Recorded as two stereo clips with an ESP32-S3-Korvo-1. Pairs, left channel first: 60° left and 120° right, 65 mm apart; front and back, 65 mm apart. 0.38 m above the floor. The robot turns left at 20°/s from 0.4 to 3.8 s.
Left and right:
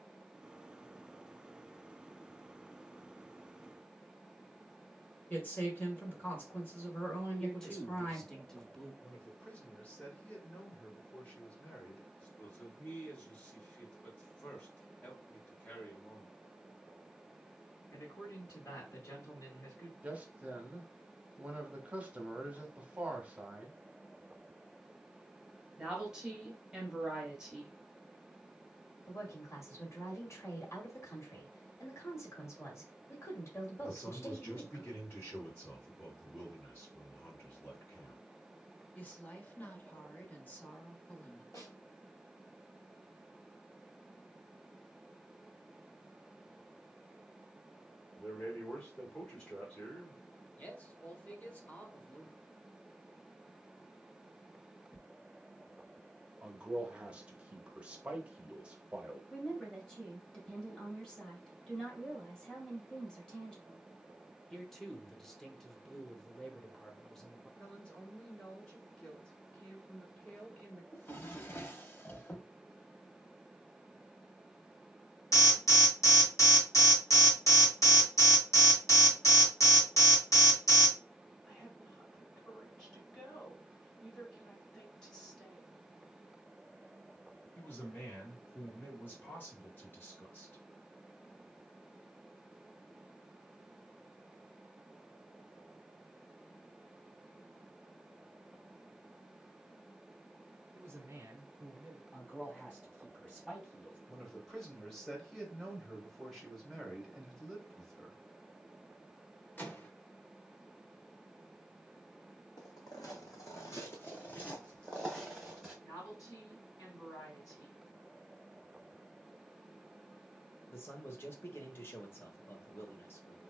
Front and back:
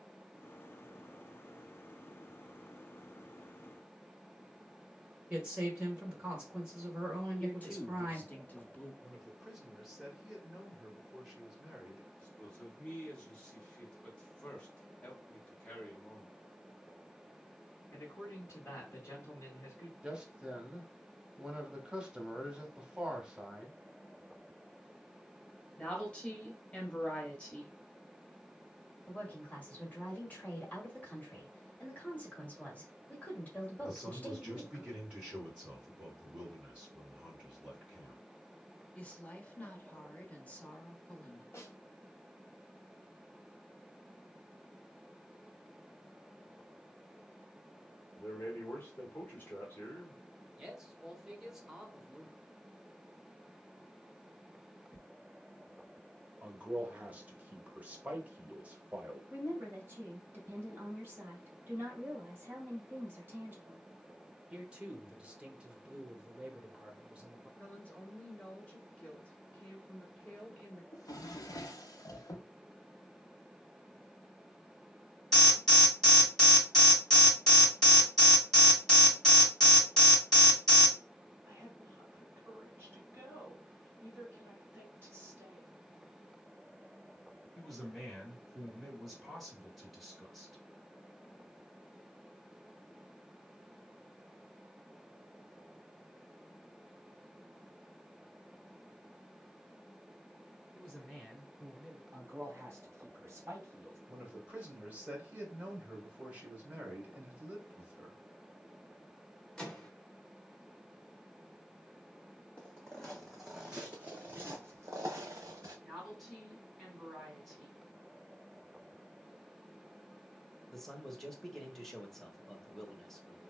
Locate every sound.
5.3 s a woman speaking: 115° left, 1.7 m
7.4 s a man speaking: 10° right, 0.8 m
9.0 s a man speaking: 105° left, 1.2 m
12.2 s a man speaking: 40° left, 1.1 m
17.9 s a man speaking: 35° left, 1.3 m
20.0 s a man speaking: 130° right, 1.0 m
25.8 s a woman speaking: 55° right, 1.4 m
29.1 s a woman speaking: 55° left, 1.5 m
33.8 s a man speaking: 115° left, 2.0 m
39.0 s a woman speaking: 35° left, 0.8 m
41.5 s a snare drum: 40° left, 1.4 m
48.2 s a man speaking: 5° left, 1.3 m
50.6 s a man speaking: 105° left, 0.9 m
54.9 s a whoosh: 110° left, 1.9 m
56.4 s a man speaking: 160° right, 0.8 m
59.3 s a woman speaking: 140° left, 1.7 m
64.5 s a man speaking: 140° left, 0.8 m
67.6 s a woman speaking: 15° left, 1.4 m
70.9 s a drawer: 5° left, 0.7 m
75.3 s an alarm: 80° left, 1.5 m
81.5 s a woman speaking: 140° left, 2.0 m
87.5 s a man speaking: 90° left, 1.7 m
100.7 s a man speaking: 100° right, 1.0 m
102.1 s a man speaking: 135° left, 2.5 m
104.1 s a man speaking: 145° left, 1.4 m
109.6 s a microwave: 65° left, 0.8 m
112.6 s footsteps: 75° left, 1.2 m; by 115.7 s 155° left, 1.4 m
115.8 s a woman speaking: 90° left, 2 m
120.7 s a man speaking: 80° left, 0.9 m